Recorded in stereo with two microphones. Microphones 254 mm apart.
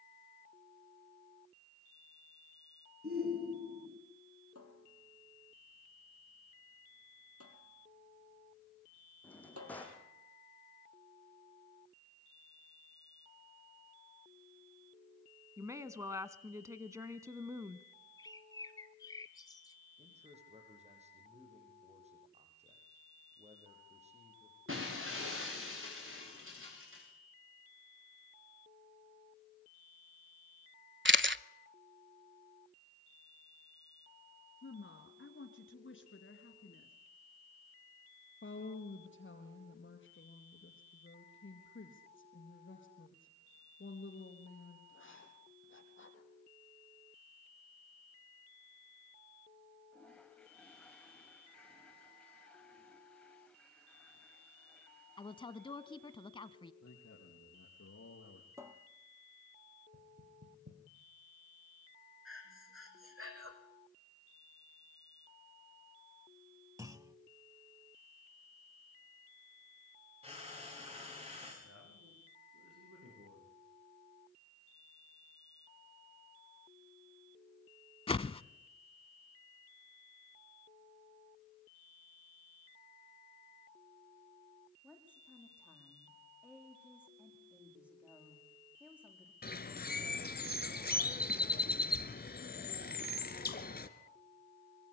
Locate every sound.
3.0 s a shout: 40° right (ahead or behind), 2 m
4.5 s a cupboard door: 65° right (ahead or behind), 4 m
9.2 s a drawer: 5° left (ahead or behind), 5.5 m
15.6 s a woman speaking: 10° right (ahead or behind), 1.3 m
18.2 s a bird: 15° left (ahead or behind), 1.3 m
20.0 s a man speaking: 25° right (ahead or behind), 7.5 m
24.7 s breaking glass: 50° right (ahead or behind), 9.5 m
31.1 s a camera shutter: 45° right (ahead or behind), 0.6 m
34.6 s a woman speaking: 50° left (ahead or behind), 2.5 m
38.4 s a woman speaking: 50° left (ahead or behind), 4 m
44.9 s writing: 50° left (ahead or behind), 4.5 m
49.9 s a toilet flushing: 5° left (ahead or behind), 7.5 m
55.2 s a woman speaking: 20° left (ahead or behind), 1.0 m
56.8 s a man speaking: 70° left (ahead or behind), 4.5 m
58.6 s a cupboard door: 10° right (ahead or behind), 3 m
59.9 s knocking: 70° right (ahead or behind), 4 m
62.2 s breathing: 55° right (ahead or behind), 4 m
66.8 s a clunk: 15° right (ahead or behind), 0.6 m
70.2 s frying: 20° right (ahead or behind), 9.5 m
71.6 s a man speaking: 60° right (ahead or behind), 9.5 m
78.1 s a whoosh: 20° left (ahead or behind), 0.6 m
84.8 s a woman speaking: 5° right (ahead or behind), 8 m
89.4 s a bird: 35° left (ahead or behind), 1.7 m